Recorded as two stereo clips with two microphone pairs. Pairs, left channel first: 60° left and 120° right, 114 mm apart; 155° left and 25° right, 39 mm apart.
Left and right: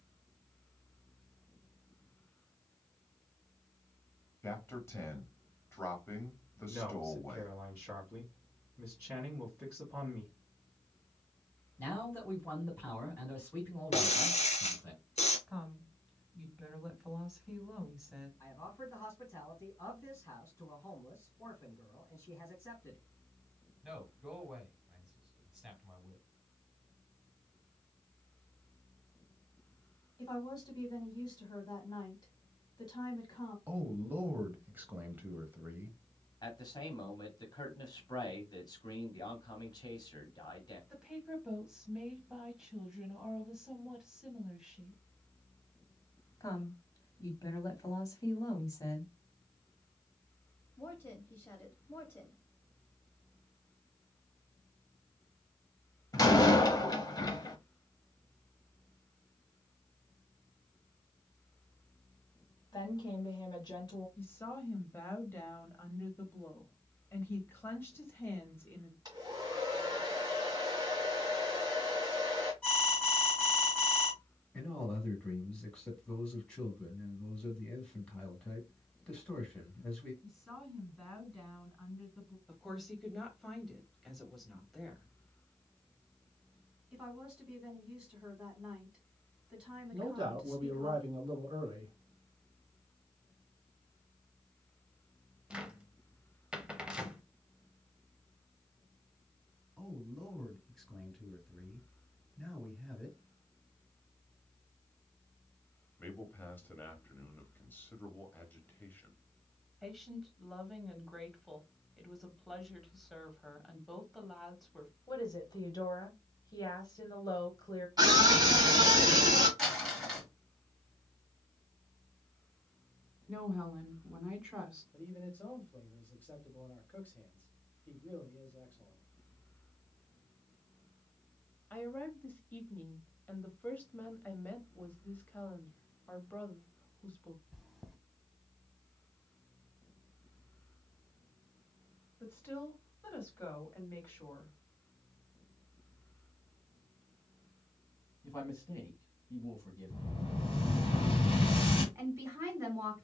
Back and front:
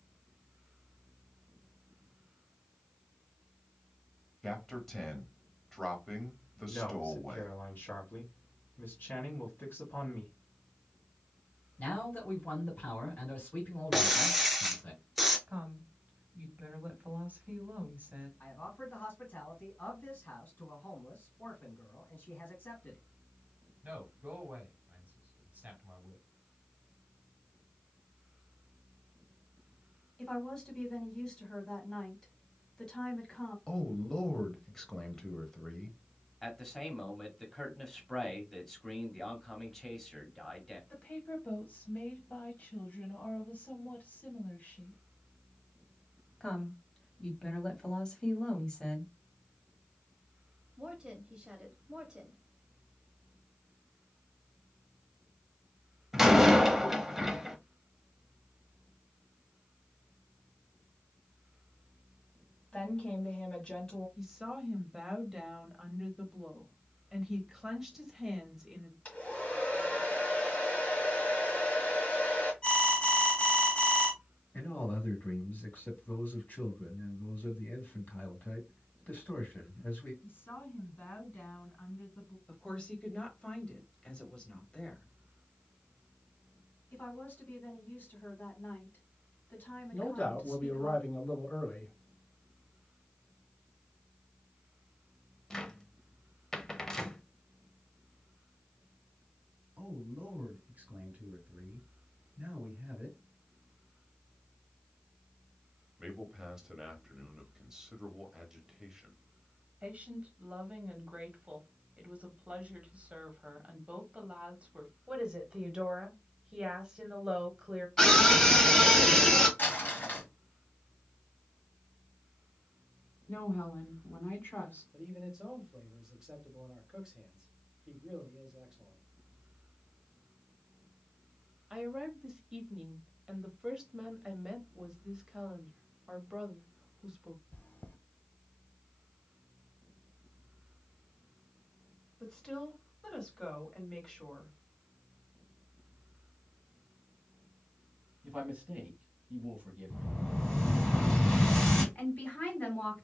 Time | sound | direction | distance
4.4 | a man speaking | 90° left | 1.2 m
6.7 | a man speaking | 165° left | 1.9 m
11.8 | a man speaking | 130° left | 2 m
13.9 | breaking glass | 65° left | 0.9 m
15.5 | a woman speaking | 35° right | 1.8 m
18.4 | a man speaking | 125° left | 2 m
23.8 | a man speaking | 35° right | 2 m
30.2 | a woman speaking | 90° left | 1.8 m
33.7 | a man speaking | 155° right | 0.9 m
36.4 | a man speaking | 80° left | 1.3 m
40.9 | a woman speaking | 160° left | 1.6 m
46.4 | a woman speaking | 100° left | 1.4 m
50.8 | a woman speaking | 25° left | 1.0 m
56.1 | a door slam | 50° left | 0.8 m
62.7 | a woman speaking | 95° left | 1.6 m
64.2 | a woman speaking | 55° left | 0.9 m
69.0 | a hair dryer | 160° right | 1.7 m
72.6 | an alarm | 135° left | 2 m
74.5 | a man speaking | 140° left | 2.5 m
80.2 | a woman speaking | 155° left | 3 m
82.5 | a woman speaking | 150° left | 1.4 m
86.9 | a woman speaking | 160° left | 2.5 m
89.9 | a man speaking | 155° right | 1.9 m
95.5 | a cupboard door | straight behind | 0.7 m
99.8 | a man speaking | 25° right | 2.0 m
106.0 | a man speaking | 25° left | 1.0 m
109.8 | a woman speaking | 30° right | 1.2 m
115.1 | a woman speaking | 35° left | 1.2 m
118.0 | a scream | 140° right | 1.5 m
119.6 | crumpling | 150° left | 2 m
123.3 | a woman speaking | 160° left | 2.5 m
124.9 | a man speaking | 15° left | 1.4 m
131.7 | a woman speaking | 15° left | 0.9 m
137.5 | chewing | 155° left | 0.5 m
142.2 | a woman speaking | 105° left | 1.5 m
148.2 | a man speaking | 5° left | 1.6 m
149.9 | an explosion | 85° left | 2.5 m
151.9 | a woman speaking | straight behind | 2 m